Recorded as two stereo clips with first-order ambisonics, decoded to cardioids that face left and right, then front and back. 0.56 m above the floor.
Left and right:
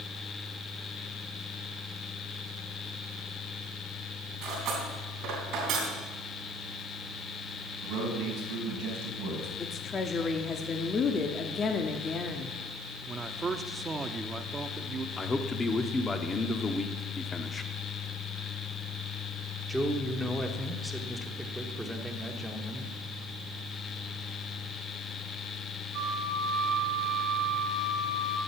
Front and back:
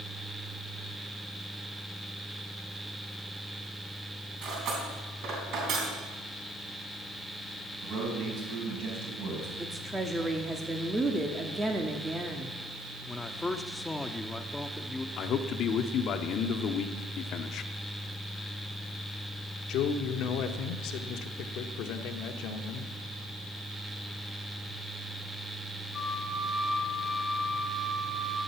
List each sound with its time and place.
4.4 s cutlery clinking: 140° right, 3 m
7.8 s a man speaking: 140° right, 4.5 m
9.6 s a woman speaking: 115° left, 0.8 m
13.1 s a man speaking: 65° right, 0.6 m
15.2 s a man speaking: 20° left, 0.7 m
19.7 s a man speaking: 5° right, 1.1 m
25.9 s a flute: 65° right, 1.5 m